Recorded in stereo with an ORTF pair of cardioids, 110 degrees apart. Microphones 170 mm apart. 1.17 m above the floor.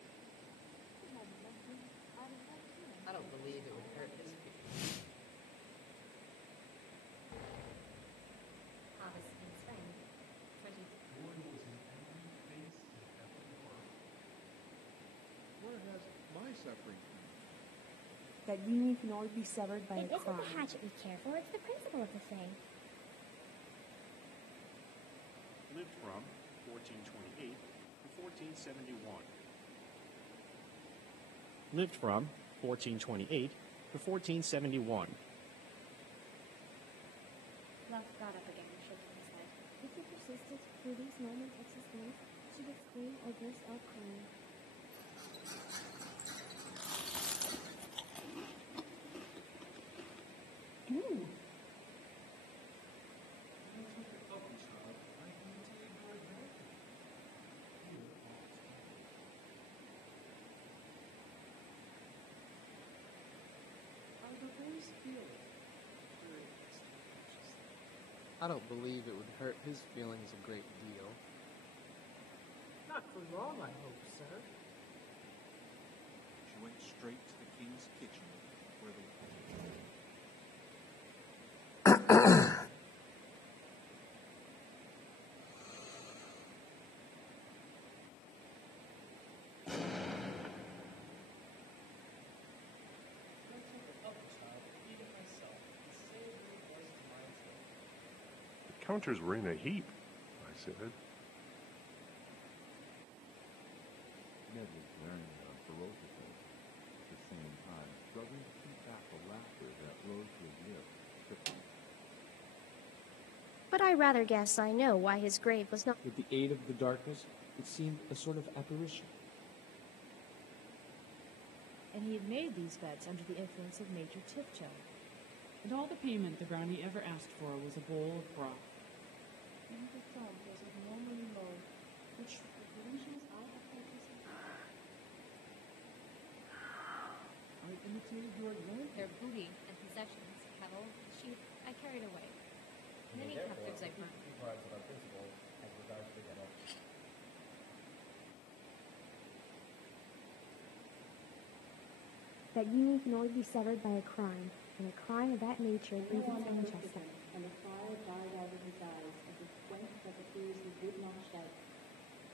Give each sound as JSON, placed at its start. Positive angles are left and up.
{"t": 0.9, "sound": "a woman speaking", "azimuth_deg": 25, "distance_m": 4.0}
{"t": 3.1, "sound": "a man speaking", "azimuth_deg": 50, "distance_m": 4.0}
{"t": 4.6, "sound": "a whoosh", "azimuth_deg": 55, "distance_m": 0.7}
{"t": 7.3, "sound": "a sliding door", "azimuth_deg": 60, "distance_m": 0.7}
{"t": 8.9, "sound": "a woman speaking", "azimuth_deg": -60, "distance_m": 5.0}
{"t": 11.1, "sound": "a man speaking", "azimuth_deg": -10, "distance_m": 8.0}
{"t": 15.6, "sound": "a man speaking", "azimuth_deg": -65, "distance_m": 1.2}
{"t": 18.5, "sound": "a woman speaking", "azimuth_deg": -15, "distance_m": 1.5}
{"t": 20.0, "sound": "a woman speaking", "azimuth_deg": -65, "distance_m": 1.2}
{"t": 25.7, "sound": "a man speaking", "azimuth_deg": 0, "distance_m": 2.5}
{"t": 31.7, "sound": "a man speaking", "azimuth_deg": -35, "distance_m": 0.5}
{"t": 37.9, "sound": "a woman speaking", "azimuth_deg": -65, "distance_m": 2.5}
{"t": 39.8, "sound": "a woman speaking", "azimuth_deg": -15, "distance_m": 1.2}
{"t": 44.9, "sound": "cutlery clinking", "azimuth_deg": -25, "distance_m": 10.0}
{"t": 46.8, "sound": "chewing", "azimuth_deg": 5, "distance_m": 1.9}
{"t": 53.6, "sound": "a man speaking", "azimuth_deg": -65, "distance_m": 9.0}
{"t": 55.2, "sound": "a man speaking", "azimuth_deg": 5, "distance_m": 6.0}
{"t": 57.8, "sound": "a man speaking", "azimuth_deg": -55, "distance_m": 8.0}
{"t": 64.2, "sound": "a woman speaking", "azimuth_deg": -60, "distance_m": 2.5}
{"t": 68.4, "sound": "a man speaking", "azimuth_deg": 25, "distance_m": 0.6}
{"t": 72.9, "sound": "a woman speaking", "azimuth_deg": 10, "distance_m": 5.0}
{"t": 76.5, "sound": "a man speaking", "azimuth_deg": 0, "distance_m": 1.5}
{"t": 79.2, "sound": "a cupboard door", "azimuth_deg": -55, "distance_m": 1.1}
{"t": 81.8, "sound": "throat clearing", "azimuth_deg": 15, "distance_m": 0.7}
{"t": 85.4, "sound": "snoring", "azimuth_deg": 20, "distance_m": 5.0}
{"t": 89.7, "sound": "an explosion", "azimuth_deg": 0, "distance_m": 3.5}
{"t": 93.4, "sound": "a man speaking", "azimuth_deg": -50, "distance_m": 5.5}
{"t": 98.7, "sound": "a man speaking", "azimuth_deg": 0, "distance_m": 1.0}
{"t": 104.5, "sound": "a man speaking", "azimuth_deg": 35, "distance_m": 1.0}
{"t": 111.5, "sound": "a snare drum", "azimuth_deg": -60, "distance_m": 0.7}
{"t": 113.7, "sound": "a woman speaking", "azimuth_deg": 65, "distance_m": 0.5}
{"t": 116.0, "sound": "a man speaking", "azimuth_deg": 35, "distance_m": 1.0}
{"t": 121.9, "sound": "a woman speaking", "azimuth_deg": -40, "distance_m": 0.9}
{"t": 125.6, "sound": "a woman speaking", "azimuth_deg": -45, "distance_m": 1.3}
{"t": 129.7, "sound": "a woman speaking", "azimuth_deg": -50, "distance_m": 3.0}
{"t": 132.6, "sound": "a woman speaking", "azimuth_deg": -40, "distance_m": 4.0}
{"t": 134.2, "sound": "breathing", "azimuth_deg": -10, "distance_m": 2.5}
{"t": 137.6, "sound": "a man speaking", "azimuth_deg": -45, "distance_m": 1.8}
{"t": 139.0, "sound": "a woman speaking", "azimuth_deg": 45, "distance_m": 1.4}
{"t": 143.1, "sound": "a man speaking", "azimuth_deg": 5, "distance_m": 4.5}
{"t": 146.6, "sound": "a clink", "azimuth_deg": 65, "distance_m": 1.4}
{"t": 152.6, "sound": "a woman speaking", "azimuth_deg": 55, "distance_m": 0.7}
{"t": 156.0, "sound": "a woman speaking", "azimuth_deg": -40, "distance_m": 3.0}